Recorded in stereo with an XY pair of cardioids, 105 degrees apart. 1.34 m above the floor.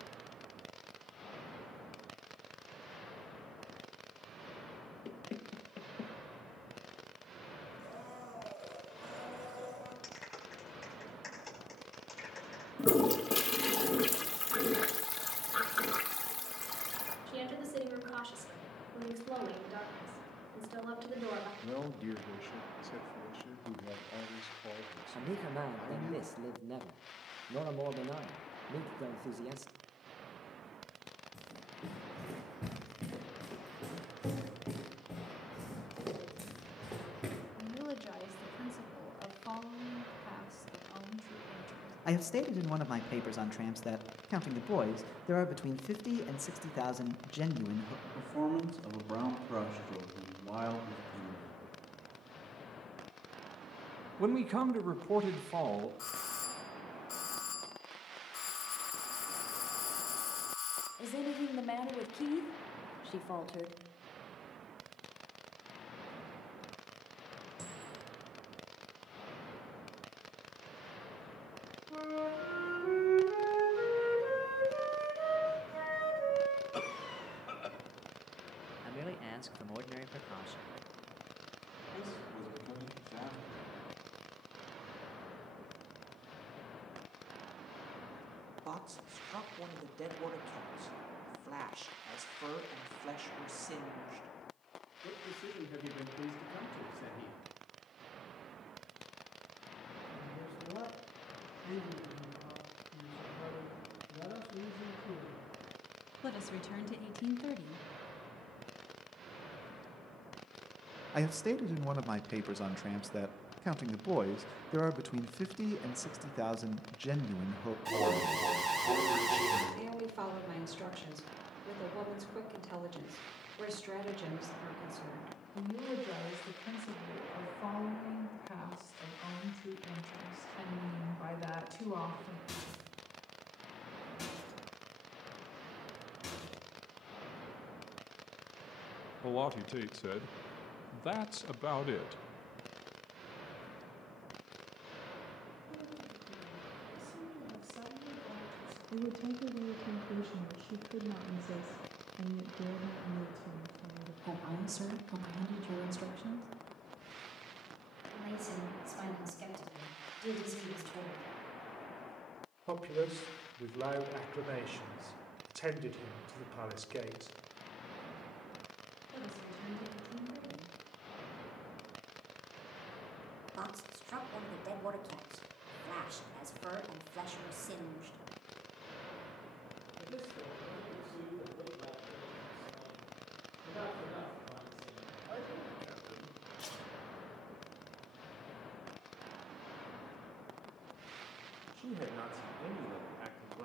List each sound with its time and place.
5.0 s knocking: 55° left, 0.9 m
7.8 s a blender: 55° right, 7 m
10.0 s a clap: 20° left, 7 m
12.8 s a toilet flushing: 20° left, 1.3 m
17.3 s a woman speaking: 55° right, 3.5 m
21.6 s a man speaking: 35° left, 1.3 m
25.1 s a man speaking: 35° right, 0.9 m
31.3 s running footsteps: 10° right, 6.5 m
37.6 s a woman speaking: 15° left, 2 m
42.0 s a man speaking: 50° left, 0.9 m
48.0 s a man speaking: 25° right, 2 m
54.2 s a man speaking: 40° right, 1.1 m
56.0 s a doorbell: 65° left, 4.5 m
61.0 s a woman speaking: 50° left, 1.4 m
67.6 s a dropped coin: 15° right, 6.5 m
71.9 s a flute: 15° right, 8 m
76.7 s a cough: 40° left, 3.5 m
78.8 s a man speaking: 5° left, 0.9 m
81.9 s a man speaking: 55° left, 7.5 m
88.7 s a woman speaking: 45° right, 1.7 m
95.0 s a man speaking: 70° left, 2.5 m
100.1 s a man speaking: 55° left, 5 m
106.2 s a woman speaking: 65° left, 1.0 m
111.1 s a man speaking: 5° right, 0.7 m
117.8 s an alarm: 25° right, 4 m
119.8 s a woman speaking: 35° right, 4 m
125.5 s a woman speaking: 35° left, 4.5 m
132.5 s a rattle: 35° left, 6 m
139.2 s a man speaking: 60° left, 0.5 m
145.7 s a woman speaking: 35° right, 8 m
148.9 s a woman speaking: 60° right, 1.3 m
154.2 s a woman speaking: 50° right, 2 m
158.1 s a woman speaking: 45° right, 4.5 m
162.7 s a man speaking: 30° right, 2 m
169.1 s a woman speaking: 60° right, 4.5 m
173.6 s a woman speaking: 55° right, 2.5 m
180.0 s a man speaking: 25° right, 8 m
185.3 s a man speaking: 65° right, 4 m
186.6 s tape being pulled: 50° left, 8 m
191.7 s a man speaking: 60° right, 1.6 m